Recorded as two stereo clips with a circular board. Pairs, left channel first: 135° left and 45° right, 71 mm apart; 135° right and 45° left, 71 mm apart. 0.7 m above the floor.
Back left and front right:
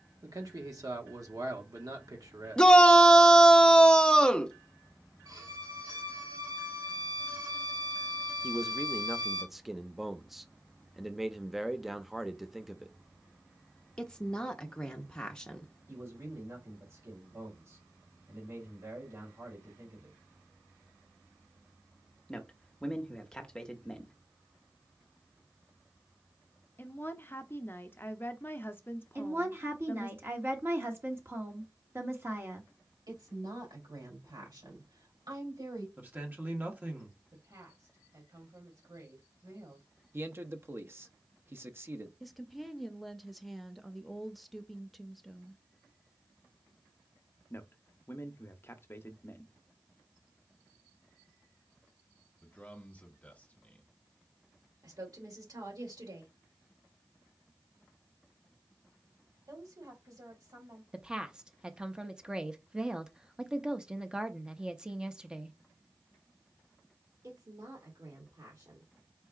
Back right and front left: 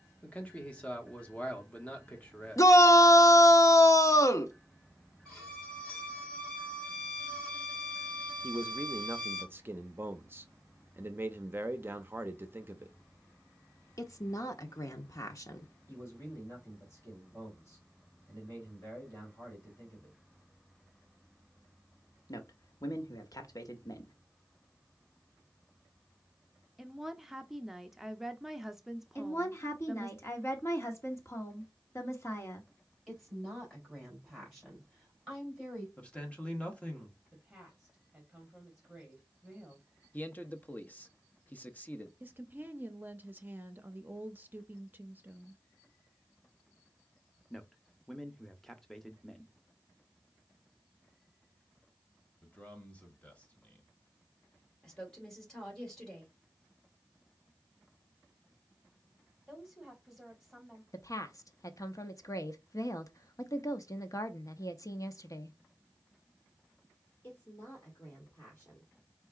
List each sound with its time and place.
0.2 s a man speaking: 65° right, 1.2 m
2.6 s a shout: 150° right, 0.7 m
5.2 s a violin: 50° right, 3.5 m
8.4 s a man speaking: 40° left, 0.5 m
14.0 s a woman speaking: 150° right, 0.8 m
15.9 s a man speaking: 80° right, 2 m
22.3 s a man speaking: 145° right, 1.0 m
26.8 s a woman speaking: 125° left, 0.6 m
29.1 s a woman speaking: 95° right, 1.4 m
33.1 s a woman speaking: 50° right, 3 m
36.0 s a man speaking: 80° right, 1.2 m
37.3 s a woman speaking: 35° right, 1.8 m
40.1 s a man speaking: 80° right, 0.7 m
42.2 s a woman speaking: 45° left, 0.6 m
47.5 s a man speaking: 140° left, 0.7 m
52.4 s a man speaking: straight behind, 1.3 m
54.8 s a woman speaking: 50° right, 2.5 m
59.5 s a woman speaking: 35° right, 2.0 m
60.9 s a woman speaking: 120° right, 0.7 m
67.2 s a woman speaking: 75° right, 1.9 m